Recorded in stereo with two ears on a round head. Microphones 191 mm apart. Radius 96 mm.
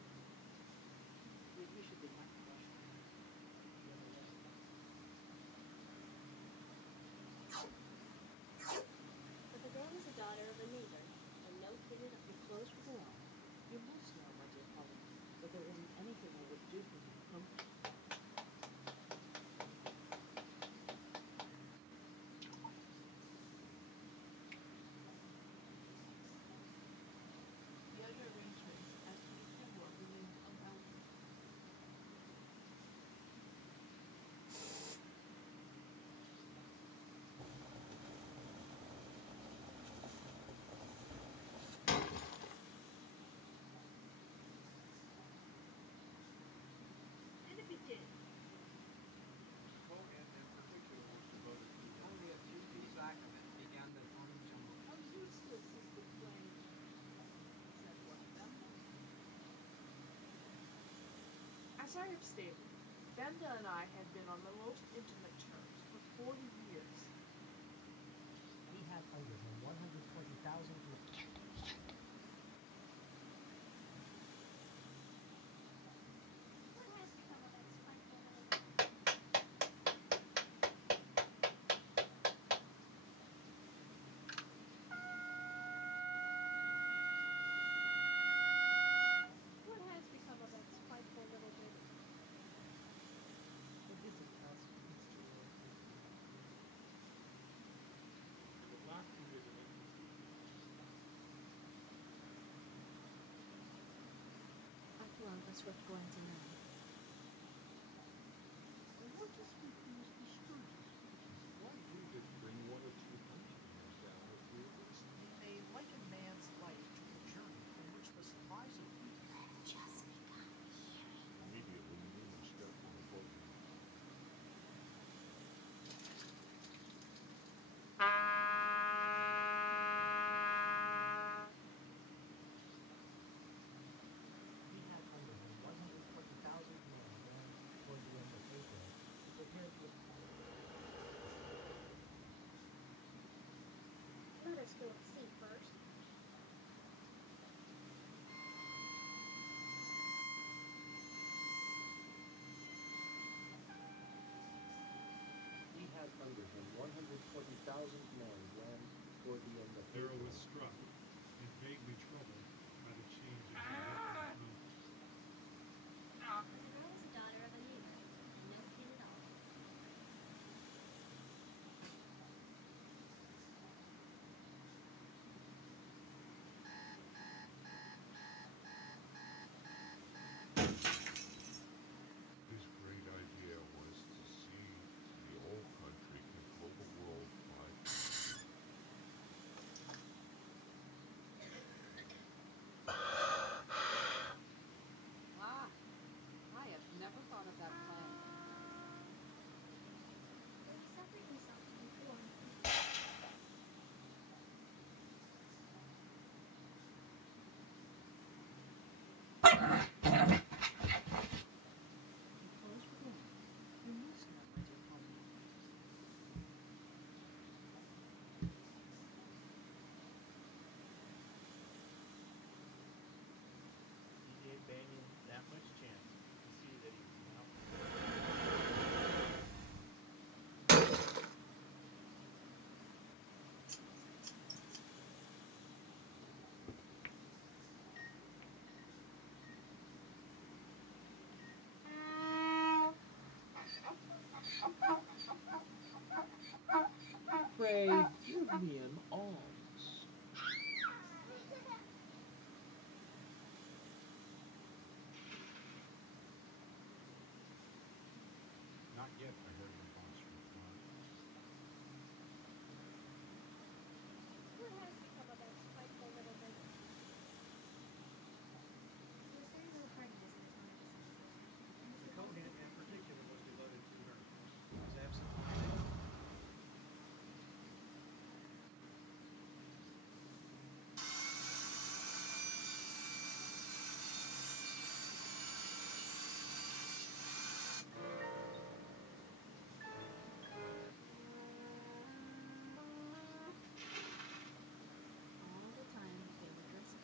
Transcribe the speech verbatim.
Invece di macchina but the girl is the daughter of a neighbor and no kidding if your clothes were warm. You must know, my dear Polly, that there isn't anything I would do for you. Come. The other arrangements as to the funeral remained unaltered. Did it begin? Cohen in particular was devoted to them. Only a few feet back of it began the thorny jungle. How useless is the plain, said one of them. As I have stated, Benda and I had been on the most intimate terms for forty years. He had under him one hundred twenty thousand men. What has become of that spiteful military? What has become of that spiteful little biddy? What is it? Asked Mister Lincoln. I would like to hear the Major speak of it. I flung a swift glance around. I want to speak to Mister Sturgis, Majesty. Why do but bring one or two hunting men down with you at least? We may liken man's life to a journey in which the supplies of food had just become weary. Immediately we must step on a boat. He had under him one hundred twenty thousand men when, toward the end of April, he prepared to... Let us go and see first. He had under him one hundred twenty thousand men when, toward the end of April... Darrow was struck and vaguely troubled by the change in ah! the But the girl was the daughter of a neighbor, and no kin at all. His great idea was to see the old country control the world by... Ah, I have never thought of that plan. So he suffered himself to be born into... Your clothes were warm. You must know, my dear Polly. He gave Banion that much chance to see that he was now... Pray give me an alms. Not yet, I heard the boss reply. What has become of that spiteful little biddy? There was very little heartiness in the tone of this invitation, and Mister The Cohen in particular was devoted to her. He was absent every day. All the time they were dressing.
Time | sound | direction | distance
1.4 | a man speaking | 15° left (ahead or behind) | 0.8 m
7.5 | tape being pulled | 75° right (ahead or behind) | 1.7 m
9.5 | a woman speaking | 20° left (ahead or behind) | 1.0 m
12.3 | a woman speaking | 25° right (ahead or behind) | 0.8 m
17.6 | a clap | 5° right (ahead or behind) | 0.8 m
22.4 | a splash | 45° right (ahead or behind) | 1.7 m
24.5 | a finger snap | 45° right (ahead or behind) | 1.6 m
27.9 | a woman speaking | 25° left (ahead or behind) | 1.2 m
34.5 | a hiss | 20° right (ahead or behind) | 1.1 m
37.4 | boiling | 25° right (ahead or behind) | 1.1 m
41.9 | breaking glass | 40° left (ahead or behind) | 0.5 m
47.4 | a woman speaking | 15° left (ahead or behind) | 1.4 m
49.7 | a man speaking | 40° right (ahead or behind) | 1.6 m
52.0 | a man speaking | 50° right (ahead or behind) | 2.5 m
54.9 | a woman speaking | 15° right (ahead or behind) | 1.4 m
61.8 | a woman speaking | 5° right (ahead or behind) | 1.3 m
68.7 | a man speaking | 40° left (ahead or behind) | 1.0 m
71.1 | whispering | centre (ahead or behind) | 0.8 m
76.7 | a woman speaking | 20° left (ahead or behind) | 1.4 m
78.5 | a clap | 50° right (ahead or behind) | 1.7 m
84.9 | a trumpet | 65° right (ahead or behind) | 2.5 m
89.7 | a woman speaking | 20° left (ahead or behind) | 1.0 m
93.9 | a woman speaking | 60° right (ahead or behind) | 1.7 m
98.6 | a man speaking | 30° right (ahead or behind) | 0.8 m
105.0 | a woman speaking | 20° right (ahead or behind) | 0.8 m
109.0 | a man speaking | 60° right (ahead or behind) | 2.5 m
111.6 | a man speaking | 40° right (ahead or behind) | 1.1 m
115.1 | a man speaking | 5° right (ahead or behind) | 1.8 m
119.2 | whispering | 20° right (ahead or behind) | 1.2 m
121.4 | a man speaking | 25° right (ahead or behind) | 1.0 m
125.8 | crumpling | 25° right (ahead or behind) | 1.6 m
128.0 | a trumpet | 5° left (ahead or behind) | 1.2 m
134.7 | a man speaking | 65° right (ahead or behind) | 2.5 m
140.0 | breathing | 5° right (ahead or behind) | 1.1 m
144.4 | a woman speaking | 40° right (ahead or behind) | 1.0 m
148.3 | a violin | 30° right (ahead or behind) | 1.1 m
153.7 | a trumpet | 60° right (ahead or behind) | 1.9 m
155.7 | a man speaking | 35° right (ahead or behind) | 1.2 m
159.9 | a man speaking | 45° right (ahead or behind) | 2.5 m
163.5 | a shout | centre (ahead or behind) | 1.3 m
166.5 | a woman speaking | 65° right (ahead or behind) | 2.5 m
171.8 | a snare drum | 60° right (ahead or behind) | 1.9 m
176.6 | an alarm clock | 70° right (ahead or behind) | 1.7 m
180.6 | breaking glass | 50° right (ahead or behind) | 0.6 m
182.5 | a man speaking | 25° left (ahead or behind) | 0.9 m
187.8 | a hiss | 75° right (ahead or behind) | 1.8 m
189.6 | frying | 65° right (ahead or behind) | 1.2 m
191.4 | a cough | 55° right (ahead or behind) | 2.5 m
192.9 | breathing | 5° left (ahead or behind) | 1.7 m
195.3 | a woman speaking | 20° right (ahead or behind) | 0.8 m
197.7 | a trumpet | 20° right (ahead or behind) | 0.6 m
200.7 | a woman speaking | 40° right (ahead or behind) | 1.8 m
202.6 | a gunshot | 35° left (ahead or behind) | 0.5 m
209.4 | a dog barking | 80° right | 0.7 m
212.4 | a woman speaking | 45° right (ahead or behind) | 1.7 m
214.6 | a thud | 70° right (ahead or behind) | 1.5 m
224.2 | a man speaking | 5° left (ahead or behind) | 1.0 m
227.6 | breathing | 45° right (ahead or behind) | 0.6 m
230.7 | breaking glass | 45° right (ahead or behind) | 0.5 m
233.7 | scissors | 80° right | 1.4 m
236.2 | a microwave | 25° left (ahead or behind) | 0.6 m
241.8 | a shout | 45° right (ahead or behind) | 1.7 m
247.6 | a man speaking | 20° right (ahead or behind) | 0.7 m
250.3 | a scream | 50° right (ahead or behind) | 2 m
255.0 | crushing | 35° right (ahead or behind) | 1.6 m
258.9 | a man speaking | 50° right (ahead or behind) | 1.7 m
264.6 | a woman speaking | 10° right (ahead or behind) | 1.4 m
269.3 | a woman speaking | 40° right (ahead or behind) | 1.9 m
272.0 | a man speaking | 55° right (ahead or behind) | 1.7 m
274.7 | a whoosh | 80° right | 1.0 m
281.0 | sawing | 70° right (ahead or behind) | 2 m
287.9 | a piano | 50° right (ahead or behind) | 1.1 m
291.0 | a flute | 20° right (ahead or behind) | 0.9 m
293.6 | crushing | 35° right (ahead or behind) | 1.4 m
295.4 | a woman speaking | 45° right (ahead or behind) | 1.0 m